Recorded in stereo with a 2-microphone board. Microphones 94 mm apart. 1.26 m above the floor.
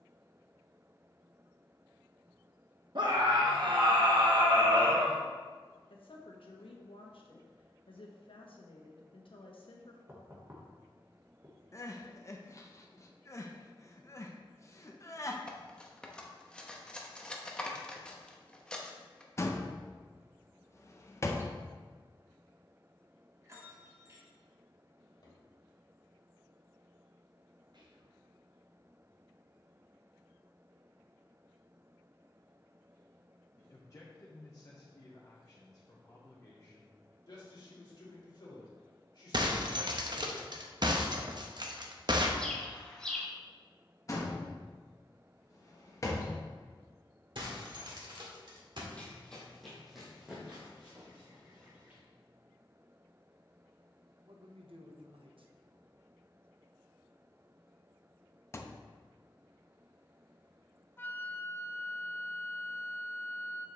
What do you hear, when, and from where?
3.0 s a scream: 55° right (ahead or behind), 1.4 m
5.9 s a woman speaking: 75° left (ahead or behind), 1.2 m
10.1 s knocking: 25° right (ahead or behind), 1.2 m
11.7 s crying: 35° left (ahead or behind), 0.7 m
15.5 s cutlery clinking: 10° left (ahead or behind), 0.8 m
19.4 s a door slam: 30° left (ahead or behind), 0.6 m
23.4 s a bell: 35° right (ahead or behind), 1.6 m
25.0 s a drawer: 50° left (ahead or behind), 3 m
27.7 s whispering: 55° right (ahead or behind), 1.3 m
33.6 s a man speaking: 35° left (ahead or behind), 0.9 m
37.3 s a man speaking: 50° left (ahead or behind), 3 m
39.3 s breaking glass: 55° right (ahead or behind), 0.8 m
42.4 s a bird: 5° left (ahead or behind), 1.1 m
44.1 s a door slam: 35° left (ahead or behind), 1.1 m
47.4 s breaking glass: 60° right (ahead or behind), 1.5 m
48.9 s running footsteps: 15° left (ahead or behind), 1.9 m; by 52.0 s 20° right (ahead or behind), 5 m
54.3 s a man speaking: 75° right (ahead or behind), 0.9 m
58.5 s a thud: 30° left (ahead or behind), 0.6 m
61.0 s a flute: 25° left (ahead or behind), 0.5 m